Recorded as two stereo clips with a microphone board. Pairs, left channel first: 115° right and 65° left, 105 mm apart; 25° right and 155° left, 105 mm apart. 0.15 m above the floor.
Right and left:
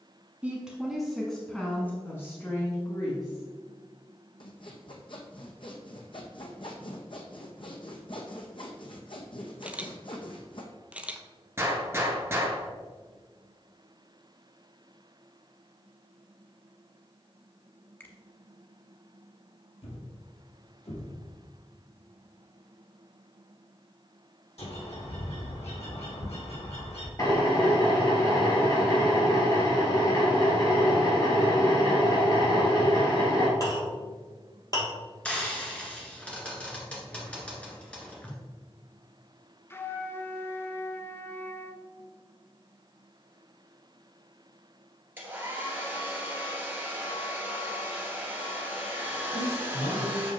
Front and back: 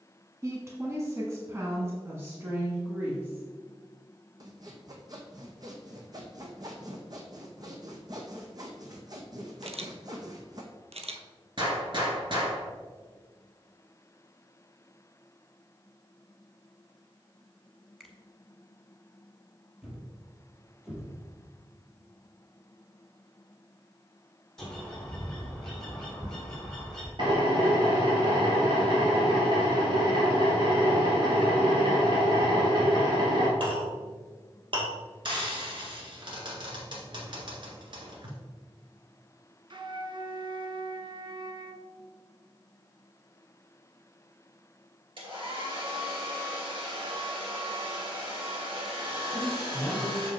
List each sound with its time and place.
0.4 s a woman speaking: 135° left, 1.6 m; by 3.5 s 135° right, 1.9 m
4.4 s sawing: 150° right, 1.3 m
9.6 s a camera shutter: 145° left, 0.7 m
11.6 s a gunshot: 130° left, 1.7 m
18.0 s a finger snap: 100° right, 1.0 m
19.8 s a thud: 115° right, 2 m
24.6 s a bird: 105° right, 2.5 m
27.2 s a drill: 165° right, 2.5 m
33.6 s a clink: 165° right, 3 m
35.2 s frying: 170° left, 2.0 m
39.7 s a flute: 175° right, 0.6 m
45.2 s a hair dryer: 135° left, 2 m
49.3 s a man speaking: 105° right, 3.5 m